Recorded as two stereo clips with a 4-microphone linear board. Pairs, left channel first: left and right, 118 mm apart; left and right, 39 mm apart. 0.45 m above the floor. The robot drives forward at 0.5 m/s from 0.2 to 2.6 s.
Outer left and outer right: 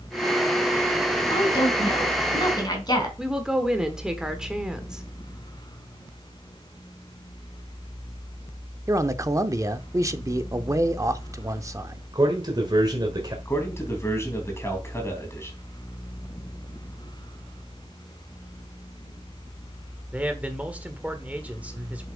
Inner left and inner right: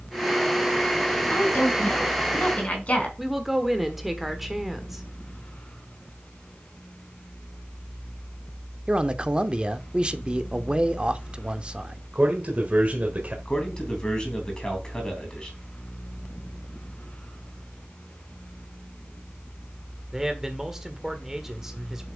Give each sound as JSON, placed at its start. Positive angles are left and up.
{"t": 1.3, "sound": "a woman speaking", "side_deg": 40, "distance_m": 3.0}
{"t": 3.2, "sound": "a woman speaking", "side_deg": -5, "distance_m": 1.3}
{"t": 8.9, "sound": "a man speaking", "side_deg": -25, "distance_m": 0.7}
{"t": 12.1, "sound": "a man speaking", "side_deg": -35, "distance_m": 1.7}
{"t": 13.4, "sound": "a man speaking", "side_deg": 20, "distance_m": 3.0}
{"t": 20.1, "sound": "a man speaking", "side_deg": -10, "distance_m": 1.6}